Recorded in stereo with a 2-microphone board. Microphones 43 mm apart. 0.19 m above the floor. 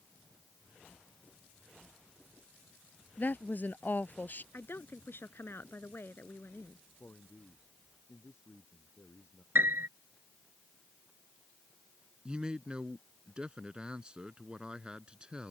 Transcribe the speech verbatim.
That was an awful sh- I don't think we shall come out by the way that we went in. For indeed, in this region there is nothing. He made no definite answer to what I had to tell.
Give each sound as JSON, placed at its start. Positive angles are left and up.
{"t": 3.2, "sound": "a woman speaking", "side_deg": 40}
{"t": 4.5, "sound": "a woman speaking", "side_deg": 60}
{"t": 7.0, "sound": "a man speaking", "side_deg": 75}
{"t": 9.6, "sound": "a piano", "side_deg": -65}
{"t": 12.2, "sound": "a man speaking", "side_deg": -20}